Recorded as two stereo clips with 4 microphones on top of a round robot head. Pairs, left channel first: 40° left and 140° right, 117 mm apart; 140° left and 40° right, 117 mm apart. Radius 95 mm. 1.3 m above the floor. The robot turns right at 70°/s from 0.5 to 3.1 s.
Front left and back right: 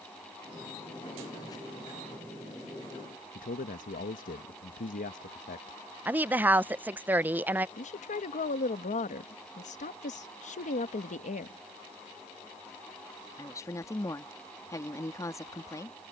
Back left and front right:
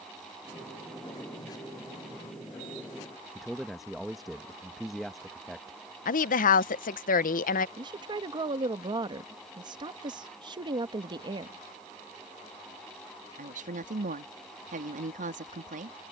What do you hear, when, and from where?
3.4 s a man speaking: 50° left
6.0 s a woman speaking: 145° left
7.8 s a woman speaking: 15° left
13.4 s a woman speaking: 25° right